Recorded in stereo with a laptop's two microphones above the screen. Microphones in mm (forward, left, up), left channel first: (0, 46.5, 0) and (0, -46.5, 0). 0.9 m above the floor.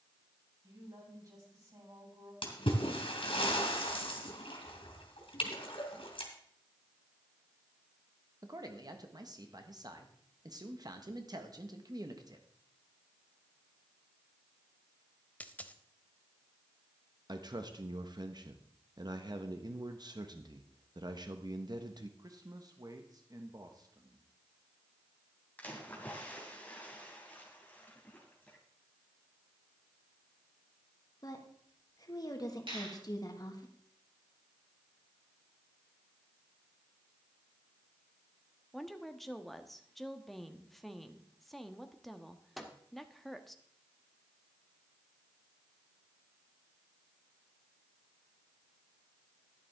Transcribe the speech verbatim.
You love me just the same old girl you did. Accordingly, I took my seat by his side, and soon found him intelligent and communicative. I trust in your friendship, and I have an inward certainty that I shall be indebted to you. Christmas waits in Boston. But Kuyo doesn't care to do that often. Wonder where Jill was. Jill Bane, Fane, Sane, what the devil? Neck hurts.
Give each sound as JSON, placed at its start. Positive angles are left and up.
{"t": 0.6, "sound": "a woman speaking", "side_deg": -40, "distance_m": 7.0}
{"t": 2.4, "sound": "a splash", "side_deg": 75, "distance_m": 2.5}
{"t": 8.4, "sound": "a man speaking", "side_deg": -45, "distance_m": 1.2}
{"t": 15.4, "sound": "a dropped coin", "side_deg": 15, "distance_m": 0.8}
{"t": 17.3, "sound": "a man speaking", "side_deg": -50, "distance_m": 1.0}
{"t": 22.2, "sound": "a man speaking", "side_deg": -45, "distance_m": 1.2}
{"t": 25.6, "sound": "a splash", "side_deg": 15, "distance_m": 3.0}
{"t": 31.2, "sound": "a woman speaking", "side_deg": 45, "distance_m": 1.5}
{"t": 32.7, "sound": "a finger snap", "side_deg": -70, "distance_m": 6.0}
{"t": 38.7, "sound": "a woman speaking", "side_deg": 0, "distance_m": 1.1}
{"t": 42.6, "sound": "a microwave", "side_deg": 0, "distance_m": 1.4}